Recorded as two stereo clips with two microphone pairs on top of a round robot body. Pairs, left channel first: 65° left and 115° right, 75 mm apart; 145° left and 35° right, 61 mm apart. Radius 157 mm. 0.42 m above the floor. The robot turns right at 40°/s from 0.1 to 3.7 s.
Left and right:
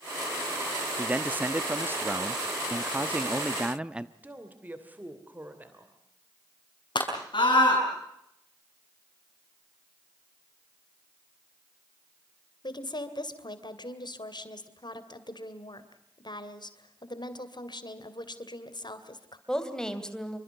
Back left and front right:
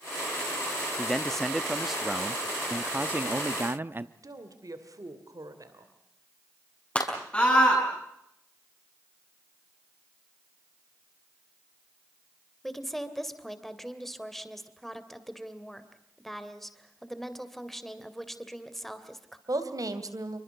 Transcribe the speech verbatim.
He then descended from his throne, and causing only Ganem and... Don't be a fool, Coronel. Ah! We can say at this point that dream distortion is the product of the dream work, that is, of the mental functioning of which the dream itself is the... Both names loom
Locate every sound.
1.0 s a man speaking: 165° right, 1.0 m; by 4.1 s 55° right, 1.0 m
4.2 s a woman speaking: 50° right, 3 m
7.0 s a scream: 75° left, 5.5 m
12.6 s a woman speaking: 60° left, 2.5 m
19.5 s a woman speaking: 20° right, 3 m